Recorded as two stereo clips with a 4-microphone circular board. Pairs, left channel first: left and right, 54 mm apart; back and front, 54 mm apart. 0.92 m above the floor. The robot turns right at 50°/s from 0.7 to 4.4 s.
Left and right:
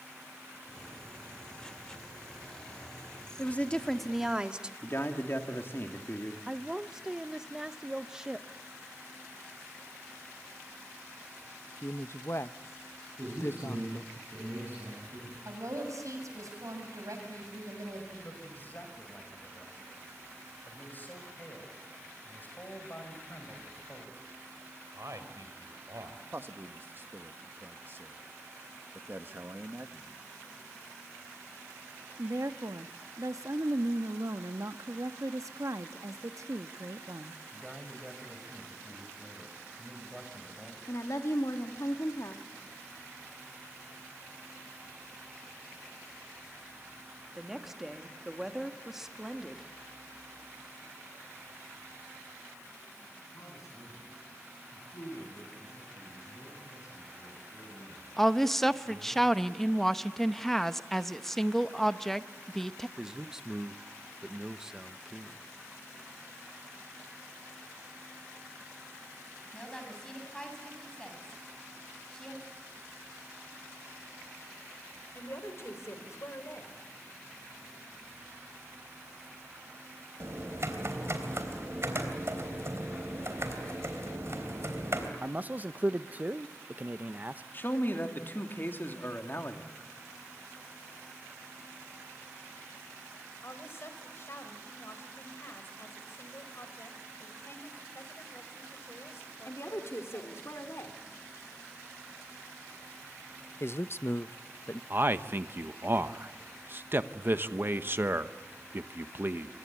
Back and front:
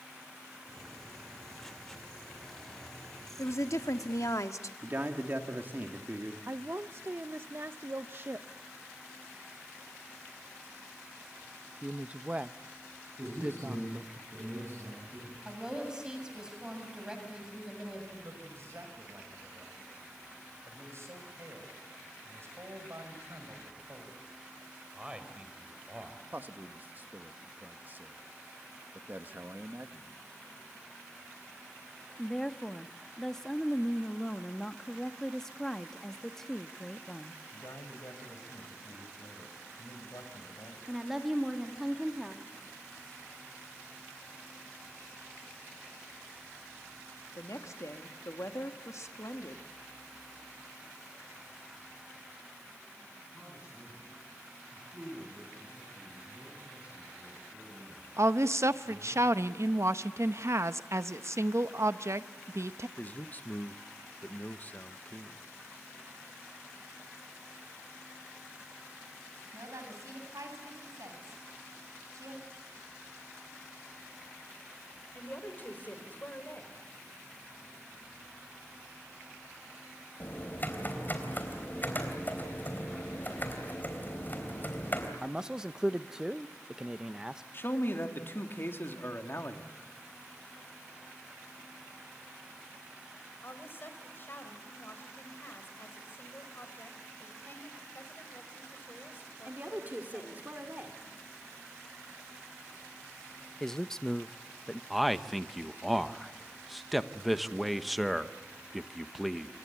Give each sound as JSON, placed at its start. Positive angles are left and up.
{"t": 3.4, "sound": "a woman speaking", "azimuth_deg": 145, "distance_m": 1.5}
{"t": 4.8, "sound": "a man speaking", "azimuth_deg": 50, "distance_m": 2.5}
{"t": 6.5, "sound": "a woman speaking", "azimuth_deg": -15, "distance_m": 0.7}
{"t": 11.8, "sound": "a woman speaking", "azimuth_deg": 60, "distance_m": 0.6}
{"t": 13.2, "sound": "a man speaking", "azimuth_deg": -40, "distance_m": 9.0}
{"t": 15.4, "sound": "a woman speaking", "azimuth_deg": -75, "distance_m": 7.0}
{"t": 18.1, "sound": "a man speaking", "azimuth_deg": 35, "distance_m": 6.5}
{"t": 24.9, "sound": "a man speaking", "azimuth_deg": -75, "distance_m": 4.0}
{"t": 26.3, "sound": "a man speaking", "azimuth_deg": -50, "distance_m": 1.4}
{"t": 32.2, "sound": "a woman speaking", "azimuth_deg": -100, "distance_m": 1.0}
{"t": 37.5, "sound": "a man speaking", "azimuth_deg": -175, "distance_m": 5.0}
{"t": 40.9, "sound": "a woman speaking", "azimuth_deg": 80, "distance_m": 1.9}
{"t": 47.4, "sound": "a woman speaking", "azimuth_deg": -170, "distance_m": 2.0}
{"t": 53.3, "sound": "a man speaking", "azimuth_deg": 65, "distance_m": 8.5}
{"t": 58.2, "sound": "a woman speaking", "azimuth_deg": 5, "distance_m": 0.9}
{"t": 63.0, "sound": "a man speaking", "azimuth_deg": -160, "distance_m": 0.9}
{"t": 69.5, "sound": "a woman speaking", "azimuth_deg": 15, "distance_m": 7.0}
{"t": 75.2, "sound": "a woman speaking", "azimuth_deg": 125, "distance_m": 4.5}
{"t": 80.2, "sound": "typing on a keyboard", "azimuth_deg": -125, "distance_m": 3.5}
{"t": 85.2, "sound": "a man speaking", "azimuth_deg": -70, "distance_m": 0.7}
{"t": 87.5, "sound": "a man speaking", "azimuth_deg": 140, "distance_m": 2.5}
{"t": 93.4, "sound": "a woman speaking", "azimuth_deg": 130, "distance_m": 3.5}
{"t": 99.5, "sound": "a woman speaking", "azimuth_deg": 55, "distance_m": 3.0}
{"t": 103.6, "sound": "a man speaking", "azimuth_deg": 100, "distance_m": 0.6}
{"t": 104.9, "sound": "a man speaking", "azimuth_deg": -90, "distance_m": 1.0}